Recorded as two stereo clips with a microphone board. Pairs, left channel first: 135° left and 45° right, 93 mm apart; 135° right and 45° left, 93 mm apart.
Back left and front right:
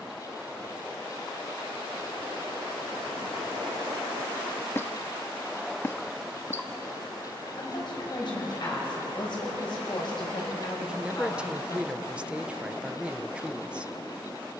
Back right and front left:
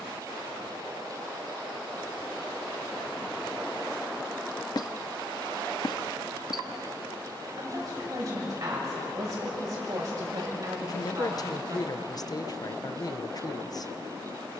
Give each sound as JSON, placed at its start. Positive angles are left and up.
{"t": 4.8, "sound": "a squeak", "azimuth_deg": -165, "distance_m": 0.7}
{"t": 7.6, "sound": "a woman speaking", "azimuth_deg": 95, "distance_m": 6.5}
{"t": 10.8, "sound": "a man speaking", "azimuth_deg": -120, "distance_m": 0.8}